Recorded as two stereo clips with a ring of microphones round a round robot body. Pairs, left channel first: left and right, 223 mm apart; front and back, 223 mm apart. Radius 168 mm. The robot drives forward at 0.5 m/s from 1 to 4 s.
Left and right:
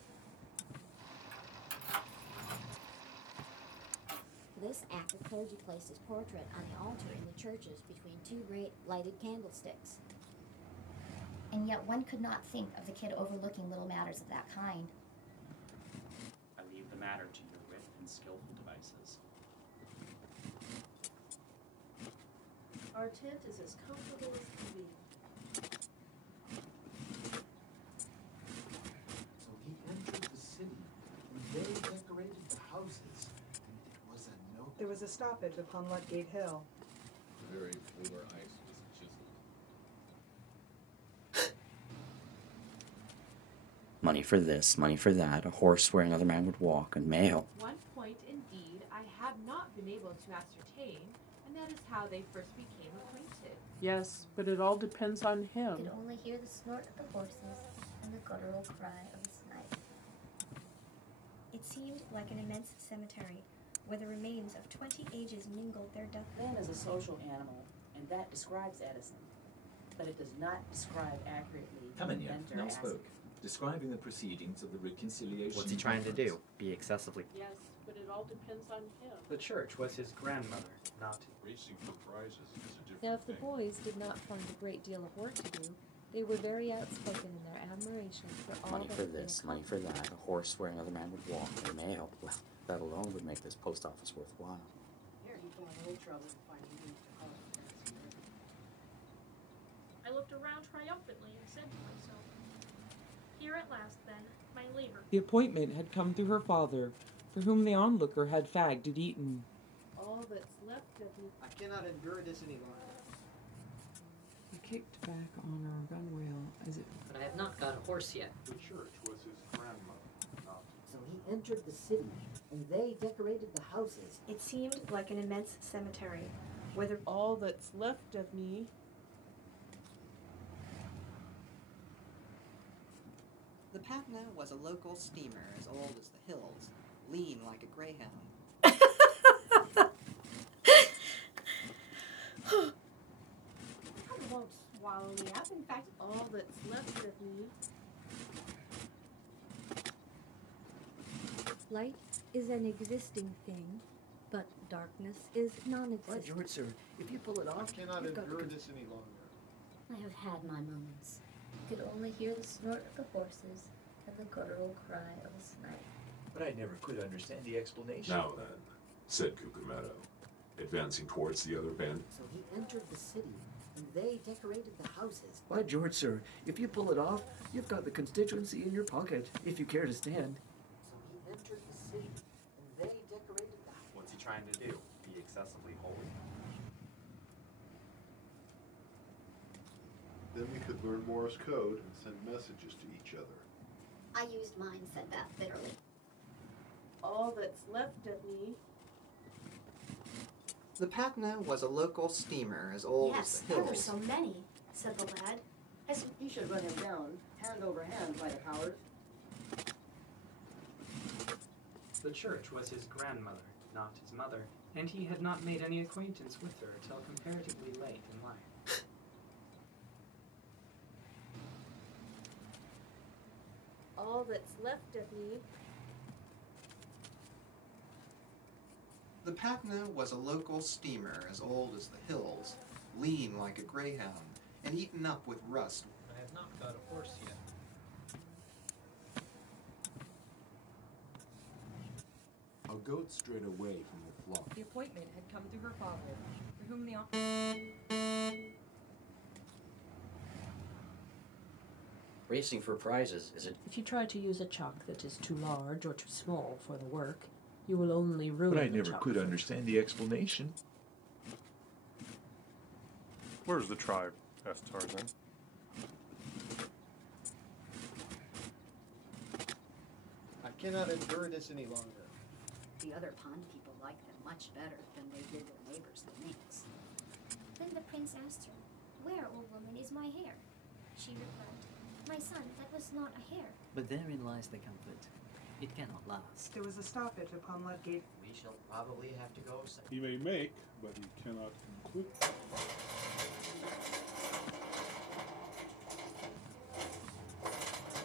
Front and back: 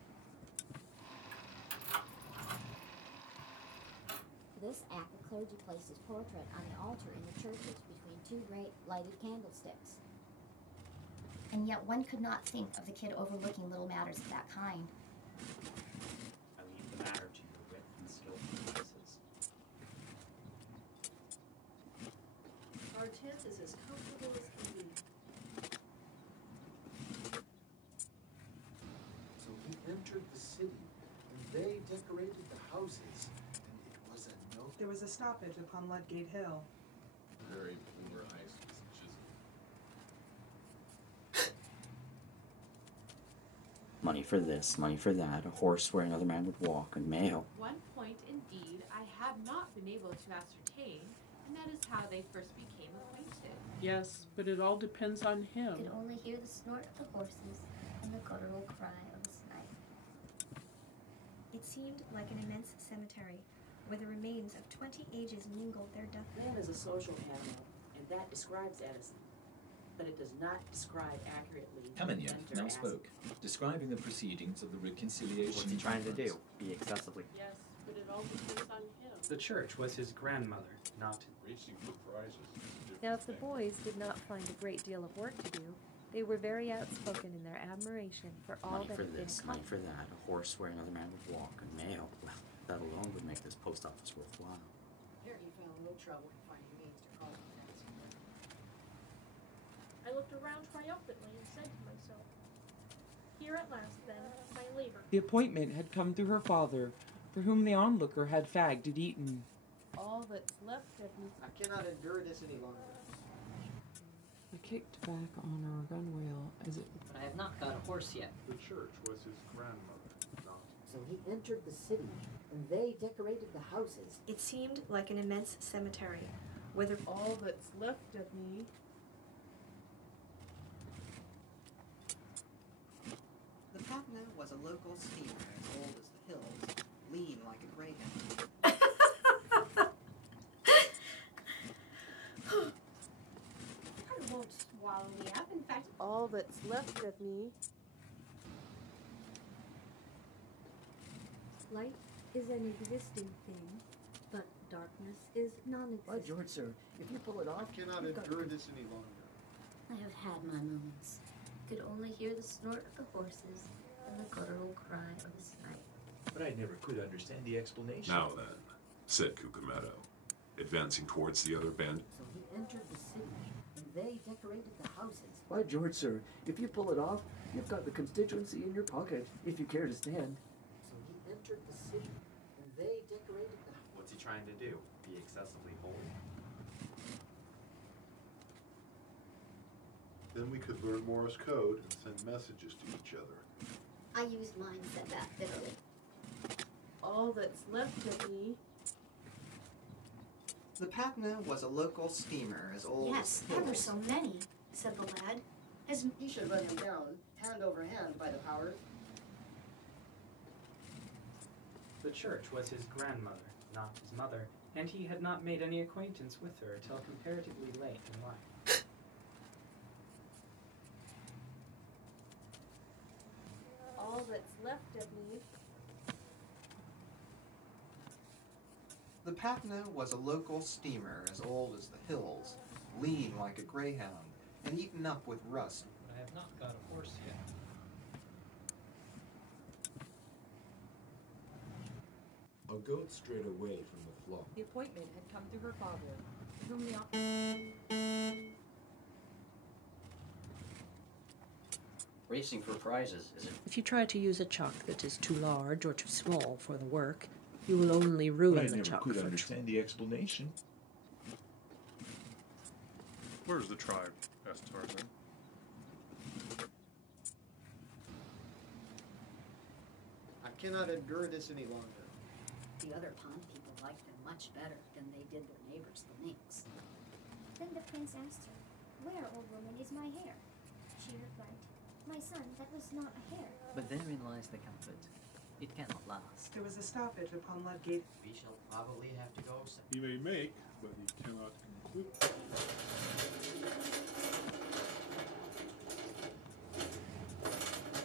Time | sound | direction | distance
1.3 | keys jangling | 130° right | 1.7 m
4.6 | a woman speaking | 120° right | 0.6 m
11.5 | a woman speaking | 40° left | 1.3 m
16.6 | a man speaking | 60° right | 2 m
22.9 | a woman speaking | 150° right | 2.5 m
29.4 | a man speaking | 155° right | 2.5 m
34.8 | a woman speaking | 145° right | 2.5 m
37.4 | a man speaking | 175° right | 2.5 m
41.3 | a gasp | 140° right | 3.5 m
44.0 | a man speaking | 50° right | 0.5 m
47.5 | a woman speaking | 165° right | 1.3 m
53.8 | a woman speaking | 15° left | 0.7 m
55.7 | a woman speaking | 150° right | 3.5 m
61.5 | a woman speaking | 45° left | 1.2 m
66.3 | a woman speaking | 145° right | 3 m
72.0 | a man speaking | 165° left | 1.4 m
75.5 | a man speaking | 90° right | 0.6 m
77.3 | a woman speaking | 160° right | 2.5 m
79.3 | a man speaking | 175° left | 1.9 m
81.4 | a man speaking | 125° right | 2.5 m
83.0 | a woman speaking | 75° left | 0.6 m
88.7 | a man speaking | 20° left | 0.8 m
95.2 | a man speaking | 170° right | 3 m
100.0 | a woman speaking | 75° right | 1.6 m
105.1 | a woman speaking | 40° left | 0.5 m
110.0 | a woman speaking | 120° left | 1.0 m
111.4 | a man speaking | 160° right | 1.5 m
114.5 | a woman speaking | 65° left | 0.7 m
117.1 | a man speaking | 80° right | 1.8 m
118.5 | a man speaking | 160° right | 1.8 m
120.9 | a man speaking | 140° right | 2.0 m
124.3 | a woman speaking | 175° right | 1.4 m
127.1 | a woman speaking | 35° right | 0.8 m
133.7 | a man speaking | 40° right | 1.0 m
138.6 | a giggle | 25° right | 0.6 m
144.0 | a woman speaking | straight behind | 2.5 m
146.0 | a woman speaking | 105° left | 0.6 m
151.7 | a woman speaking | 40° right | 0.6 m
156.1 | a man speaking | 110° right | 0.8 m
157.6 | a man speaking | 150° right | 1.4 m
159.9 | a woman speaking | 155° right | 1.2 m
161.6 | a woman speaking | 145° right | 3.5 m
166.3 | a man speaking | 140° right | 2 m
168.1 | a man speaking | 165° left | 1.7 m
172.1 | a man speaking | 90° right | 1.5 m
175.5 | a man speaking | 75° right | 1.0 m
180.8 | a man speaking | 145° right | 3.5 m
183.9 | a man speaking | 140° right | 3 m
190.3 | a man speaking | 150° right | 1.8 m
194.1 | a woman speaking | 130° right | 2.5 m
197.0 | a woman speaking | 170° right | 2 m
200.8 | a man speaking | 30° right | 1.2 m
203.0 | a woman speaking | 150° right | 3.5 m
206.2 | a man speaking | 175° right | 3 m
212.0 | a man speaking | 150° right | 1.9 m
218.7 | a gasp | 125° left | 0.6 m
224.0 | a woman speaking | 45° right | 1.2 m
229.2 | a man speaking | 90° right | 1.9 m
236.0 | a man speaking | 130° right | 3 m
242.7 | a man speaking | 25° left | 1.1 m
244.6 | a woman speaking | 135° right | 0.9 m
247.1 | an alarm | 5° left | 1.4 m
252.3 | a man speaking | 50° right | 1.4 m
253.7 | a woman speaking | 155° left | 0.6 m
258.5 | a man speaking | 10° right | 0.6 m
263.5 | a man speaking | 10° left | 0.6 m
270.4 | a man speaking | 150° right | 1.1 m
272.8 | a woman speaking | 150° right | 2 m
277.6 | a woman speaking | 100° right | 1.6 m
283.7 | a man speaking | 100° right | 0.8 m
286.5 | a woman speaking | straight behind | 2.5 m
288.1 | a man speaking | 130° right | 3 m
289.9 | a man speaking | 30° left | 0.7 m
292.1 | keys jangling | 165° right | 3 m